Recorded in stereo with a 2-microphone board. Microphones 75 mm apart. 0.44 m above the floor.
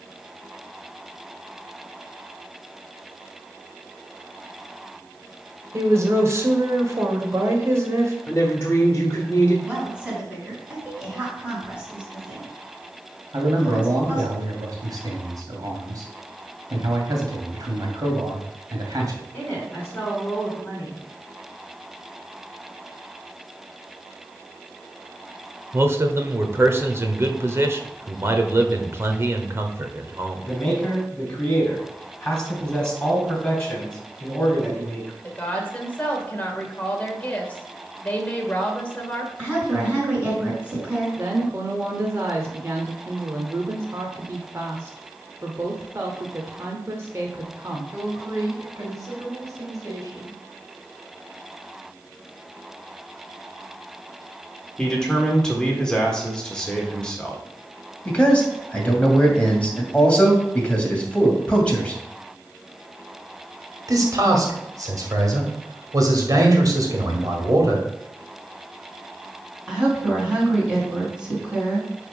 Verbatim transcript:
He was no sooner informed by his nephew. I never dreamed you could need it. Well, said the vicar, I think a hot compress is the thing. I remember a long bout of rusty stains of arms, and how I hesitated between my crowbar and a hatchet. In it, I saw a roll of money. Most of them were persons in good position, who might have lived in plenty and comfort at home. The Maker, the Creator, has to possess all perfections in order that he may. The gods themselves cannot recall their gifts. They may rob us of our... How you are hungry, Edward, said Claire. Then Bonawanda's eyes began to kindle and Reuben's heart to beat fast, for both felt that their time for escape had come. It will create considerable sensation. He determined to leave his asses to save himself. Because I don't know where it ends, and also because it is full of poachers. This task, says Fraser, was as dangerous as going by water. I hope you are hungry, Edward, said Clara.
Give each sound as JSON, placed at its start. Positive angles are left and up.
{"t": 5.7, "sound": "a woman speaking", "side_deg": -40, "distance_m": 1.7}
{"t": 8.3, "sound": "a woman speaking", "side_deg": 30, "distance_m": 1.5}
{"t": 9.6, "sound": "a woman speaking", "side_deg": -15, "distance_m": 4.0}
{"t": 13.3, "sound": "a man speaking", "side_deg": -55, "distance_m": 2.0}
{"t": 19.3, "sound": "a woman speaking", "side_deg": 15, "distance_m": 4.5}
{"t": 25.7, "sound": "a man speaking", "side_deg": -35, "distance_m": 1.1}
{"t": 30.4, "sound": "a man speaking", "side_deg": 15, "distance_m": 3.5}
{"t": 35.2, "sound": "a woman speaking", "side_deg": 20, "distance_m": 1.8}
{"t": 39.4, "sound": "a woman speaking", "side_deg": -20, "distance_m": 4.5}
{"t": 41.2, "sound": "a woman speaking", "side_deg": -35, "distance_m": 1.0}
{"t": 47.9, "sound": "a woman speaking", "side_deg": -50, "distance_m": 3.0}
{"t": 54.8, "sound": "a man speaking", "side_deg": 10, "distance_m": 1.4}
{"t": 58.0, "sound": "a man speaking", "side_deg": 15, "distance_m": 2.0}
{"t": 63.9, "sound": "a man speaking", "side_deg": -50, "distance_m": 2.0}
{"t": 69.7, "sound": "a woman speaking", "side_deg": -10, "distance_m": 3.0}